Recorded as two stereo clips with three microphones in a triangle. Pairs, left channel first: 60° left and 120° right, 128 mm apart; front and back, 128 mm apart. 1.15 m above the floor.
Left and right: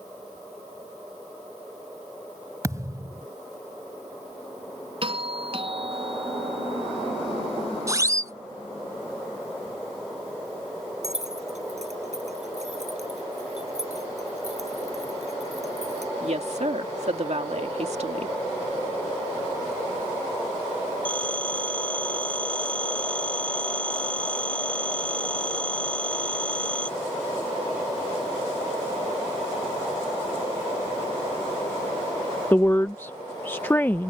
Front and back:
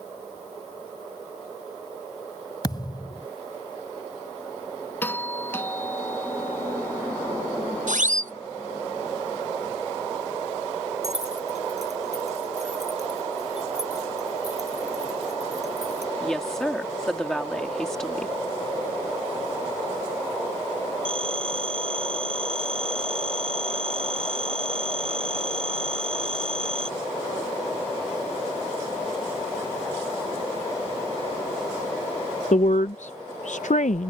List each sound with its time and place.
2.6 s a thud: 55° right
5.0 s a doorbell: 75° right
7.9 s a siren: 175° left
11.0 s keys jangling: 150° right
16.2 s a woman speaking: 85° right
21.1 s a phone ringing: 140° left
32.5 s a woman speaking: 15° right